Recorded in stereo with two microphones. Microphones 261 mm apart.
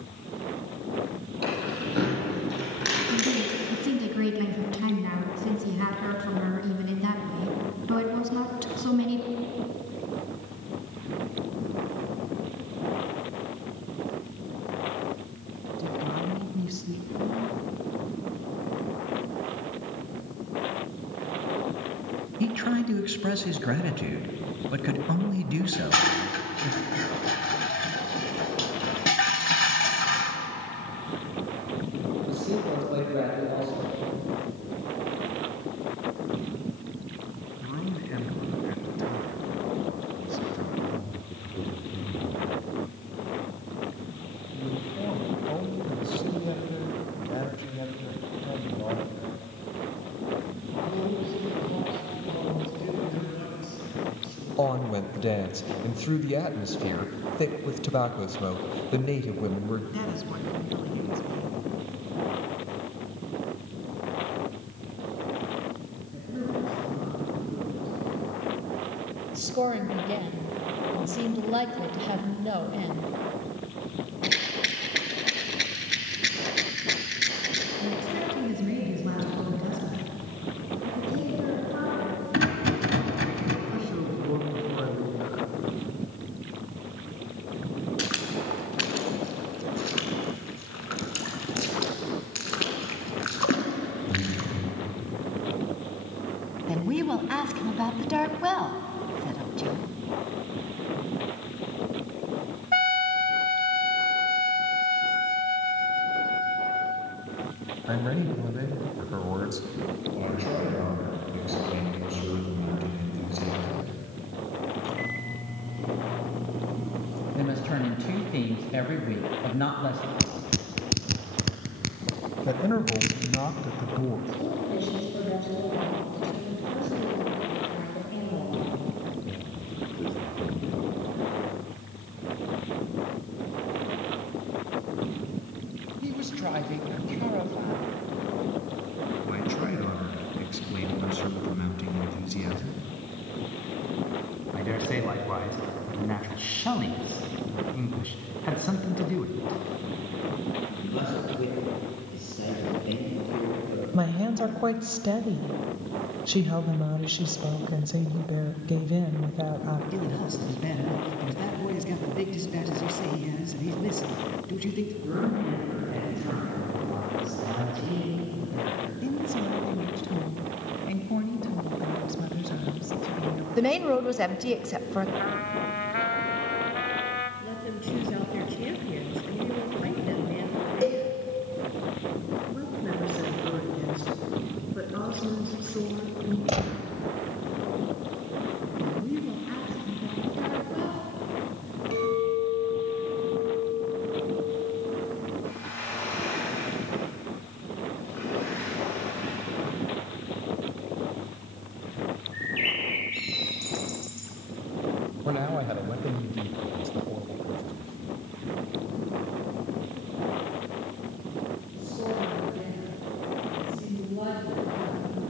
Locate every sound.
1.4 s keys jangling: 40° right (ahead or behind), 6 m; by 3.8 s 45° right (ahead or behind), 9.5 m
3.1 s a woman speaking: 60° right (ahead or behind), 2.0 m
15.8 s a woman speaking: 60° right (ahead or behind), 2.0 m
22.4 s a man speaking: 50° right (ahead or behind), 1.4 m
25.7 s dishes clattering: 50° left (ahead or behind), 1.3 m
32.2 s a man speaking: 40° right (ahead or behind), 7 m
37.6 s a man speaking: 55° left (ahead or behind), 2 m
40.9 s a man speaking: 15° left (ahead or behind), 4.5 m
44.5 s a man speaking: 20° left (ahead or behind), 1.9 m
50.7 s a man speaking: 60° left (ahead or behind), 7 m
54.6 s a woman speaking: 25° left (ahead or behind), 1.2 m
59.9 s a woman speaking: 60° left (ahead or behind), 2 m
66.1 s a man speaking: 15° right (ahead or behind), 4.5 m
69.3 s a woman speaking: 25° right (ahead or behind), 1.6 m
74.2 s a rattle: 45° right (ahead or behind), 3 m
77.8 s a woman speaking: 45° right (ahead or behind), 3 m
80.8 s a woman speaking: 70° right (ahead or behind), 4 m
82.3 s a rattle: 50° right (ahead or behind), 1.8 m
83.7 s a man speaking: 70° right (ahead or behind), 4 m
88.0 s footsteps: 60° left (ahead or behind), 3.5 m; by 94.5 s 75° left (ahead or behind), 5 m
94.1 s breathing: 65° left (ahead or behind), 7 m
96.7 s a woman speaking: 5° right (ahead or behind), 2 m
102.7 s a trumpet: 35° right (ahead or behind), 0.7 m
107.9 s a man speaking: 15° right (ahead or behind), 1.8 m
110.1 s a man speaking: 25° right (ahead or behind), 6.5 m
114.8 s a microwave: centre (ahead or behind), 2.5 m
117.4 s a woman speaking: 40° left (ahead or behind), 1.5 m
120.2 s tearing paper: 35° right (ahead or behind), 0.7 m
122.5 s a man speaking: 15° left (ahead or behind), 1.3 m
124.3 s a woman speaking: 40° left (ahead or behind), 8 m
129.3 s a man speaking: 15° left (ahead or behind), 3 m
136.0 s a woman speaking: 40° right (ahead or behind), 1.7 m
139.2 s a man speaking: 45° left (ahead or behind), 2.5 m
144.5 s a man speaking: 5° left (ahead or behind), 3 m
150.7 s a man speaking: 80° left, 7.5 m
153.9 s a woman speaking: 20° right (ahead or behind), 1.0 m
159.9 s a man speaking: 35° left (ahead or behind), 2.5 m
165.0 s a man speaking: 45° right (ahead or behind), 8.5 m
169.0 s a woman speaking: 45° left (ahead or behind), 1.7 m
173.6 s a woman speaking: centre (ahead or behind), 1.0 m
175.2 s a trumpet: 40° left (ahead or behind), 0.8 m
177.4 s a woman speaking: 30° left (ahead or behind), 3.5 m
180.8 s a cowbell: 10° right (ahead or behind), 4.5 m
182.5 s a woman speaking: 5° right (ahead or behind), 5 m
186.5 s a gunshot: 25° right (ahead or behind), 1.3 m
188.8 s a woman speaking: 5° right (ahead or behind), 3 m
191.9 s a clink: 70° right (ahead or behind), 4.5 m
195.4 s a sliding door: 10° left (ahead or behind), 6.5 m
202.3 s a bird: 75° left (ahead or behind), 4 m
205.2 s a man speaking: 20° right (ahead or behind), 1.2 m
211.7 s a woman speaking: 30° right (ahead or behind), 7 m